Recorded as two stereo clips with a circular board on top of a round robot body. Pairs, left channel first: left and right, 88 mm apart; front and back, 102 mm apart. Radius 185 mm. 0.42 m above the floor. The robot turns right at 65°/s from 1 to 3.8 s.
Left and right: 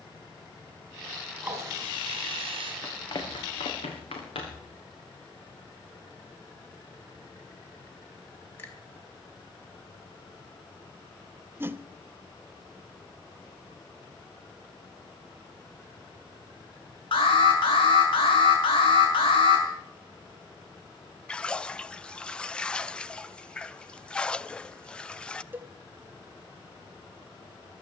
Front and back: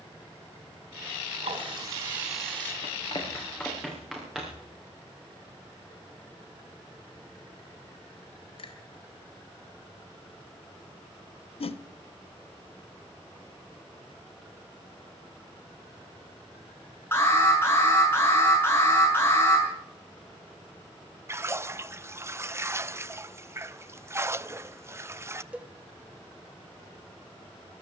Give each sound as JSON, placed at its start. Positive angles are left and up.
{"t": 1.4, "sound": "a running tap", "azimuth_deg": -155, "distance_m": 4.0}
{"t": 2.8, "sound": "running footsteps", "azimuth_deg": 30, "distance_m": 3.0}
{"t": 8.6, "sound": "a finger snap", "azimuth_deg": 25, "distance_m": 3.0}
{"t": 11.6, "sound": "a whoosh", "azimuth_deg": -25, "distance_m": 0.7}
{"t": 17.1, "sound": "an alarm", "azimuth_deg": 70, "distance_m": 6.5}
{"t": 21.3, "sound": "a splash", "azimuth_deg": 155, "distance_m": 0.7}
{"t": 25.5, "sound": "a cowbell", "azimuth_deg": -120, "distance_m": 1.1}